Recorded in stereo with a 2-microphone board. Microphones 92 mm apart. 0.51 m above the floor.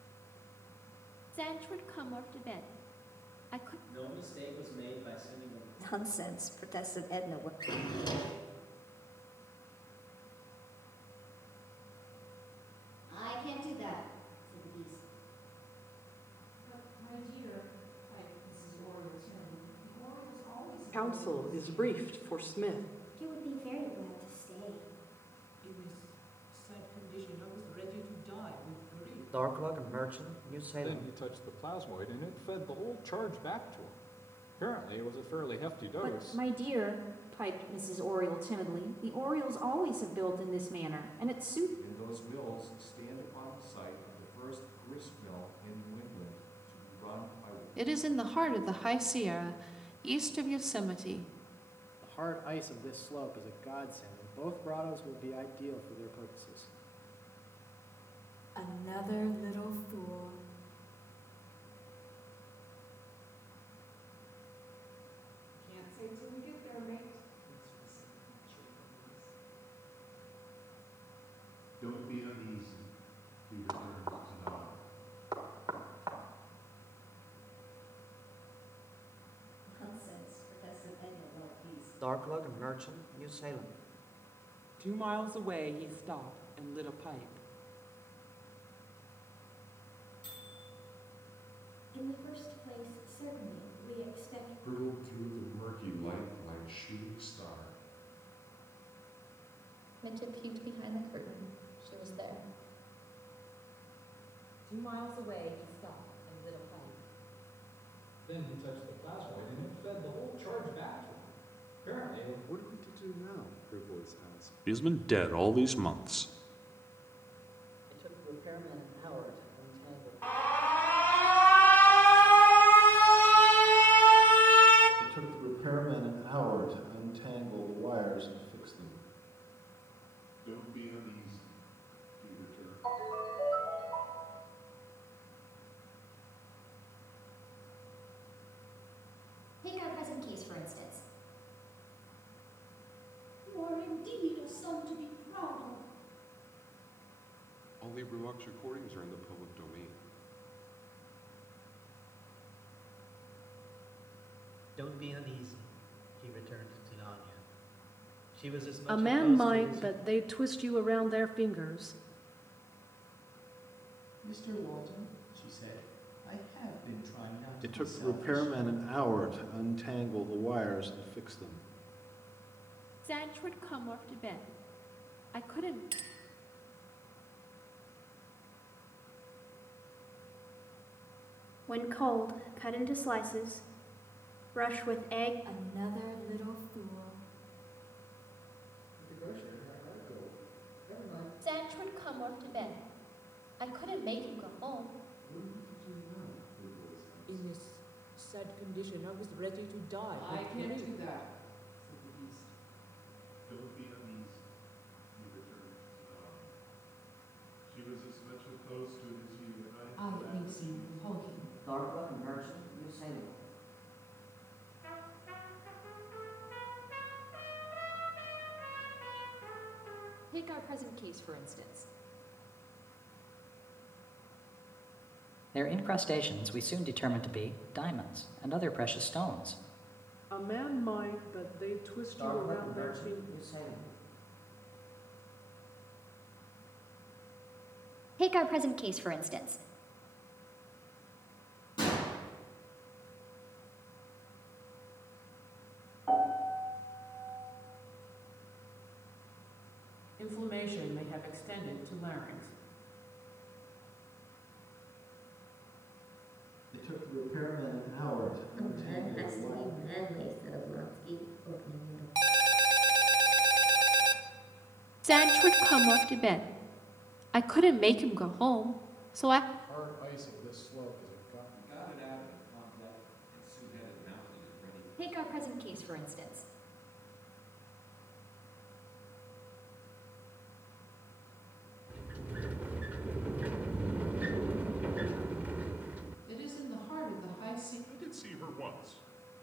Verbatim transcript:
Sanch would come off to bed. I could. No mistake was made by sending them. Nonsense, protested Edna. I can't do that, said the beast. But, my dear, like Missus Orlington, the order was always. Counsel is briefed for Smith. He would be very glad to stay. It was sad condition. I was ready to die with grief. Darklug and Merchant, New Salem. Then he touched the plasmoid and it fed the whole charge back to him. Apparently, it was a fairly hefty dose. But, my dear, piped Missus Oriole timidly, the Orioles always have built in this manner, and it suits. And those mills stand upon the site of the first grist mill in New England to be run by. It is in the heart of the High Sierra, east of Yosemite. The hard ice of this slope is a godsend, and both grottos will be ideal for their purposes. Another little fool. Till we get there, mate. Don't be uneasy. He returned to nod. Nonsense, protested Edna, well pleased. Darklug and Merchant, New Salem. Two miles away, he stopped and lit a pipe. In the first place, certainly, we expect. Hurtled through the murky light like shooting star. Minta peeked behind the curtain. She was there. Two miles away, he stopped and lit a pipe. Then he touched the plasmoid and it fed the whole charge back to him. Apparently, what are we to do now? Her voice asked. He's been dead all these months. It took the repairman an hour to untangle. It took the repairman an hour to untangle the wires and fix them. Don't be uneasy, he returned. Take our present case, for instance. You are indeed a son to be proud of. All LibriVox recordings are in the public domain. Don't be uneasy, he returned to Nanya. She was as much a man might, but they twist you around their fingers. Mister Walton, she said, I have been trying not to. It took the repairman an hour to untangle the wires and fix them. Sanch would come off to bed. I couldn't. When cold, cut into slices. Brush with egg. Another little fool. The grocery, I gotta go. Never mind. Sanch would come off to bed. I couldn't make him go home. What did you do now? In this sad condition, I was ready to die. I can't do that, said the beast. Don't be uneasy, he returned to nod. She was as much opposed to it as you and I. I think so. Hold him. Darklug and Merchant, New Salem. Take our present case, for instance. Their incrustations we soon determined to be diamonds and other precious stones. A man might, but they twist you around their fingers. Take our present case, for instance. Inflammation may have extended to larynx. It took the repairman an hour to untangle the wire. Said Oblonsky, opening the door. Sanch would come off to bed. I couldn't make him go home, so I. Hard ice of this slope is a gut. We got it out of the complex and soon had it mounted and ready. Take our present case, for instance.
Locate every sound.
1.3 s a woman speaking: 20° left (ahead or behind), 1.1 m
3.9 s a man speaking: 35° left (ahead or behind), 7.5 m
5.8 s a woman speaking: 40° left (ahead or behind), 1.2 m
7.6 s a drawer: 55° left (ahead or behind), 1.8 m
13.1 s a woman speaking: 55° left (ahead or behind), 7 m
16.7 s a woman speaking: 45° left (ahead or behind), 6.5 m
20.9 s a woman speaking: 20° left (ahead or behind), 1.3 m
23.2 s a woman speaking: 10° left (ahead or behind), 4.5 m
25.6 s a woman speaking: 5° left (ahead or behind), 5 m
29.3 s a man speaking: 20° right (ahead or behind), 1.3 m
30.8 s a man speaking: 45° left (ahead or behind), 1.0 m
36.0 s a woman speaking: 25° right (ahead or behind), 1.0 m
41.8 s a man speaking: 75° left (ahead or behind), 4 m
47.8 s a woman speaking: 5° right (ahead or behind), 1.0 m
52.0 s a man speaking: 20° left (ahead or behind), 1.0 m
58.5 s a woman speaking: 35° left (ahead or behind), 1.9 m
65.5 s a woman speaking: 80° left, 7.5 m
71.8 s a man speaking: 35° left (ahead or behind), 3.5 m
73.7 s knocking: 50° right (ahead or behind), 1.6 m
79.7 s a woman speaking: 70° left (ahead or behind), 4 m
82.0 s a man speaking: 10° right (ahead or behind), 1.3 m
84.8 s a woman speaking: 15° right (ahead or behind), 1.1 m
90.2 s a microwave: 65° left (ahead or behind), 4.5 m
91.9 s a woman speaking: 75° left (ahead or behind), 5 m
94.6 s a man speaking: 80° left, 5.5 m
100.0 s a woman speaking: 60° right (ahead or behind), 2 m
104.7 s a woman speaking: 30° left (ahead or behind), 1.9 m
108.3 s a man speaking: 65° left (ahead or behind), 8.5 m
112.5 s a man speaking: 30° left (ahead or behind), 1.2 m
114.7 s a man speaking: 5° left (ahead or behind), 0.7 m
117.9 s a man speaking: 60° right (ahead or behind), 2.5 m
120.2 s an alarm: 25° left (ahead or behind), 1.3 m
125.0 s a man speaking: 70° right (ahead or behind), 2.5 m
130.4 s a man speaking: 85° left, 9 m
132.8 s a ringtone: 60° left (ahead or behind), 9 m
139.6 s a woman speaking: 45° left (ahead or behind), 4.5 m
143.5 s a man speaking: 60° left (ahead or behind), 6 m
147.8 s a man speaking: 15° left (ahead or behind), 1.2 m
154.8 s a man speaking: 10° right (ahead or behind), 2 m
158.9 s a woman speaking: 5° right (ahead or behind), 0.7 m
164.2 s a man speaking: 50° left (ahead or behind), 3 m
167.6 s a man speaking: centre (ahead or behind), 1.3 m
173.0 s a woman speaking: 20° left (ahead or behind), 1.0 m
175.9 s a clink: 70° right (ahead or behind), 1.8 m
181.7 s a woman speaking: 15° left (ahead or behind), 1.0 m
185.4 s a woman speaking: 35° right (ahead or behind), 1.4 m
189.0 s a man speaking: 80° left, 7.5 m
191.4 s a woman speaking: 50° right (ahead or behind), 3 m
195.3 s a man speaking: 50° left (ahead or behind), 6 m
197.3 s a woman speaking: 50° right (ahead or behind), 1.4 m
200.1 s a woman speaking: 50° left (ahead or behind), 6.5 m
203.5 s a man speaking: 5° left (ahead or behind), 5 m
210.0 s a woman speaking: 60° left (ahead or behind), 4 m
211.7 s a man speaking: 10° left (ahead or behind), 3.5 m
214.8 s a trumpet: 25° left (ahead or behind), 4.5 m
220.3 s a woman speaking: 50° right (ahead or behind), 1.0 m
225.5 s a man speaking: 15° left (ahead or behind), 1.1 m
230.3 s a woman speaking: 30° left (ahead or behind), 0.9 m
232.2 s a man speaking: 55° left (ahead or behind), 2.5 m
238.2 s a woman speaking: 10° right (ahead or behind), 0.9 m
241.8 s a gunshot: 60° left (ahead or behind), 7 m
246.1 s a piano: 10° left (ahead or behind), 4 m
250.2 s a woman speaking: 25° left (ahead or behind), 3.5 m
256.7 s a man speaking: 40° left (ahead or behind), 5.5 m
258.6 s a woman speaking: 10° left (ahead or behind), 6 m
262.1 s a ringtone: 55° right (ahead or behind), 0.8 m
265.0 s a woman speaking: 5° right (ahead or behind), 0.7 m
269.5 s a man speaking: 50° left (ahead or behind), 3 m
271.5 s a man speaking: 30° left (ahead or behind), 8 m
275.0 s a woman speaking: 20° right (ahead or behind), 1.7 m
281.9 s a sliding door: 20° right (ahead or behind), 0.6 m
286.3 s a woman speaking: 65° left (ahead or behind), 6 m
287.9 s a man speaking: 5° right (ahead or behind), 1.8 m